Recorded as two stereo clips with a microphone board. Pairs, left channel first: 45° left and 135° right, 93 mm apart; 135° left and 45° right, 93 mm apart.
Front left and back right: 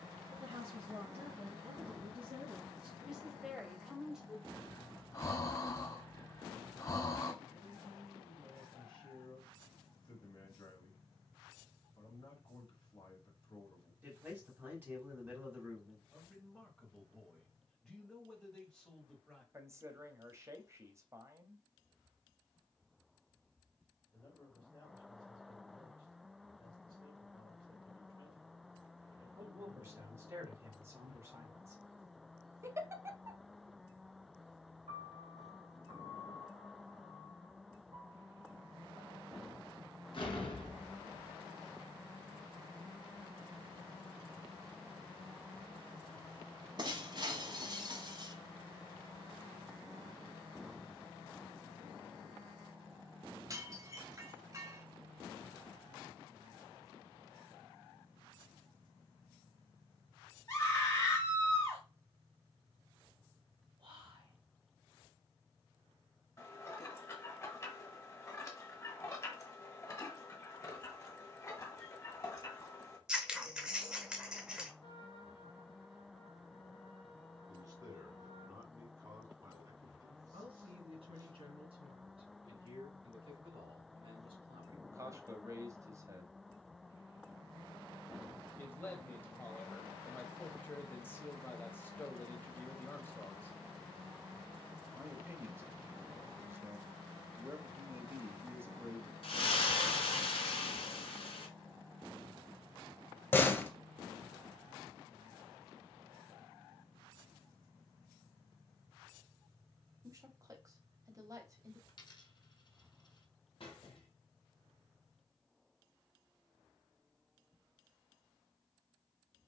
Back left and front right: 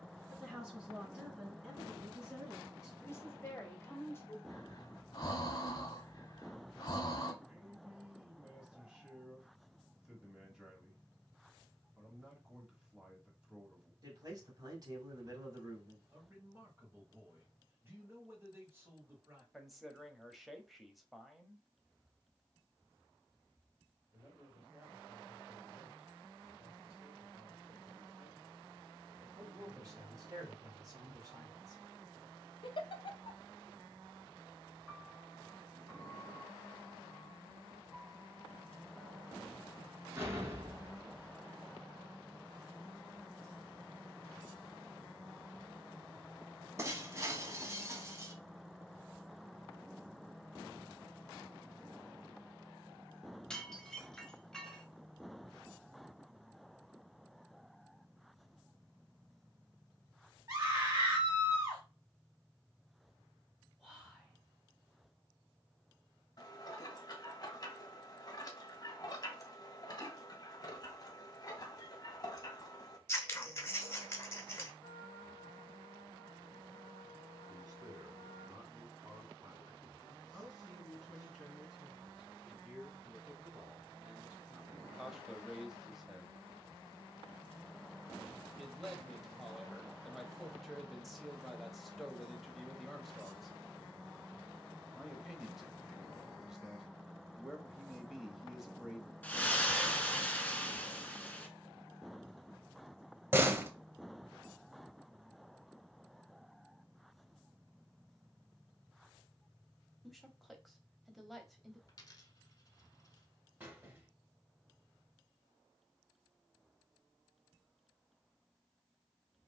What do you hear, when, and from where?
0.3 s a woman speaking: 130° right, 3.5 m; by 2.9 s 135° right, 1.9 m
3.0 s a woman speaking: 150° left, 1.3 m
4.5 s breathing: 95° left, 0.9 m
7.4 s a man speaking: 30° left, 1.6 m
14.0 s a man speaking: 75° right, 2.0 m
16.1 s a man speaking: 30° right, 1.7 m
19.5 s a man speaking: 135° right, 1.0 m
24.1 s a man speaking: 10° left, 2 m
29.4 s a man speaking: 80° right, 2 m
32.6 s a giggle: 165° left, 0.5 m
34.9 s a piano: 125° right, 2.5 m
40.1 s an explosion: 15° left, 1.2 m
46.8 s breaking glass: 105° right, 1.0 m
53.5 s dishes clattering: 145° right, 0.9 m
60.5 s a scream: 5° left, 1.5 m
63.8 s whispering: 135° right, 2 m
66.4 s dishes clattering: 95° left, 1.2 m
73.1 s scissors: 150° left, 1.1 m
74.8 s a trumpet: 75° left, 1.0 m
77.5 s a man speaking: 90° right, 2 m
80.3 s a woman speaking: 130° right, 2.5 m
82.4 s a man speaking: 120° right, 3.5 m
84.8 s a man speaking: 130° right, 1.1 m
88.6 s a man speaking: 45° left, 1.0 m
95.0 s a man speaking: 125° right, 1.0 m
99.2 s a splash: 60° left, 1.0 m
103.3 s a door slam: 5° right, 0.7 m
110.0 s a woman speaking: 135° right, 1.1 m
111.9 s a dropped coin: 85° left, 0.9 m
113.6 s a squeak: 25° left, 1.8 m